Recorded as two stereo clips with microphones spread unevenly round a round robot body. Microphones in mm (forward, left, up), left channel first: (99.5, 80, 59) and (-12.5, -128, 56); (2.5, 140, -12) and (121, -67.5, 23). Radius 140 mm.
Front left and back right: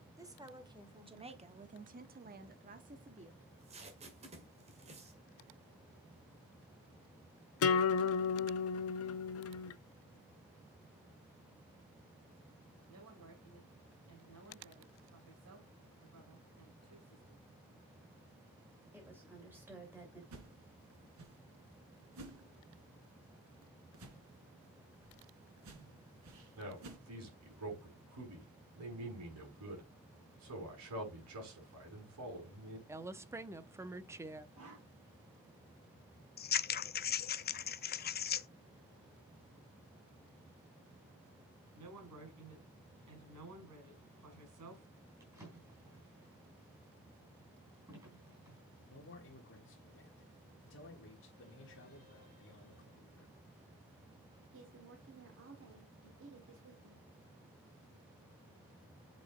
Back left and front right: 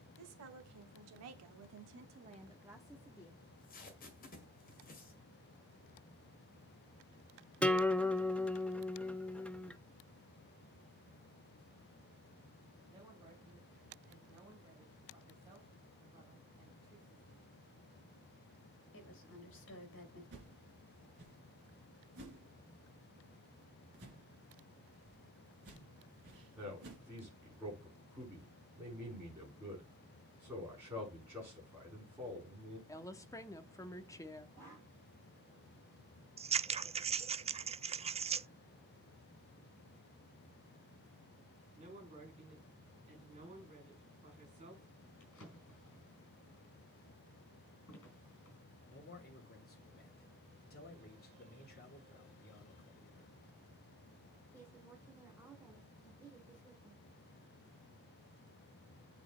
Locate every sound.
0.2 s a woman speaking: 45° right, 2.5 m; by 3.3 s 175° right, 1.5 m
3.4 s tape being pulled: 175° left, 1.8 m
7.6 s a guitar: 35° left, 0.7 m
12.9 s a woman speaking: 135° right, 3 m
18.9 s a woman speaking: 160° left, 3 m
20.3 s a whoosh: 115° right, 2.5 m
26.6 s a man speaking: 145° right, 6 m
32.9 s a woman speaking: 175° left, 0.7 m
34.6 s a whoosh: 155° right, 4 m
36.4 s scissors: 10° left, 0.5 m
41.8 s a woman speaking: 130° right, 4.5 m
45.2 s a drawer: 165° left, 3.5 m
48.9 s a man speaking: 85° left, 1.8 m
54.5 s a woman speaking: 145° right, 1.7 m